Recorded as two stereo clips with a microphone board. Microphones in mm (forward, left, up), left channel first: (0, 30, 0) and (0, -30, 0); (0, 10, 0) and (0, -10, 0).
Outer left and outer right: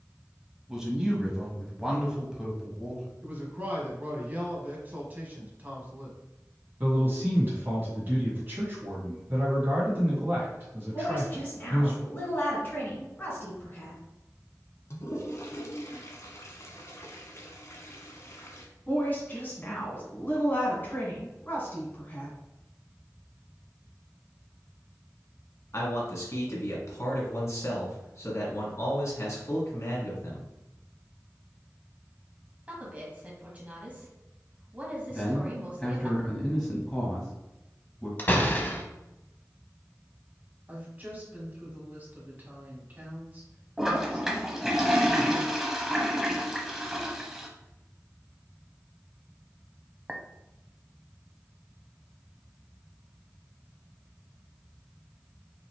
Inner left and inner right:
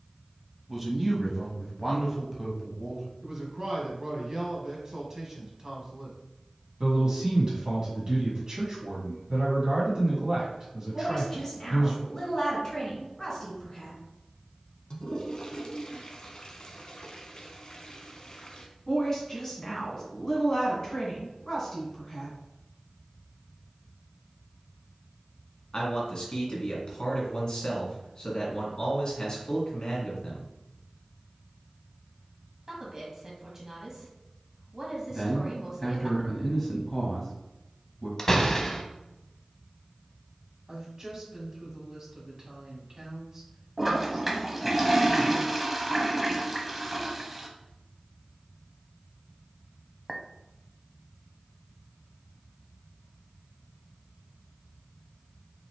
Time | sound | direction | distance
0.7 | a man speaking | 10° right (ahead or behind) | 1.0 m
3.2 | a man speaking | 30° right (ahead or behind) | 1.4 m
6.8 | a man speaking | 35° right (ahead or behind) | 1.9 m
10.9 | a woman speaking | 35° left (ahead or behind) | 2.0 m
14.9 | a toilet flushing | 50° left (ahead or behind) | 0.9 m
18.9 | a woman speaking | 30° left (ahead or behind) | 2 m
25.7 | a man speaking | 50° left (ahead or behind) | 1.8 m
32.7 | a woman speaking | 25° right (ahead or behind) | 1.4 m
35.1 | a man speaking | 10° left (ahead or behind) | 1.1 m
38.2 | a door slam | 30° left (ahead or behind) | 0.7 m
40.7 | a woman speaking | 30° right (ahead or behind) | 1.8 m
43.8 | a toilet flushing | 5° right (ahead or behind) | 0.8 m
50.1 | a clink | 20° right (ahead or behind) | 0.6 m